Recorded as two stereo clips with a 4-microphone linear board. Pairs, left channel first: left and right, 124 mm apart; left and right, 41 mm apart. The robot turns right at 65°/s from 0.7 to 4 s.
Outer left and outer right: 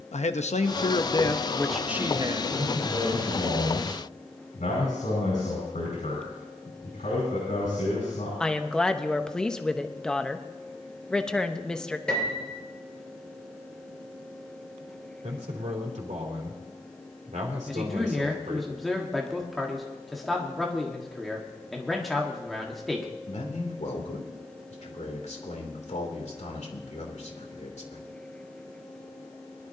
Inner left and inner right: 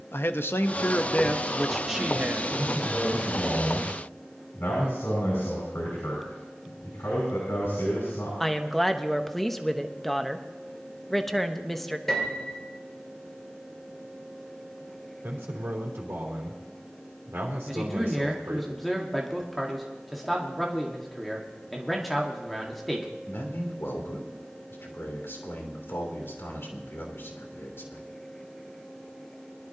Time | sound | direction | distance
0.1 | a man speaking | 110° left | 0.9 m
2.5 | a man speaking | 5° right | 5.5 m
8.4 | a woman speaking | 5° left (ahead or behind) | 1.0 m
12.1 | a piano | 5° left (ahead or behind) | 3.5 m
15.2 | a man speaking | 75° right (ahead or behind) | 3.5 m
17.7 | a man speaking | centre (ahead or behind) | 1.6 m
23.3 | a man speaking | 70° left (ahead or behind) | 3 m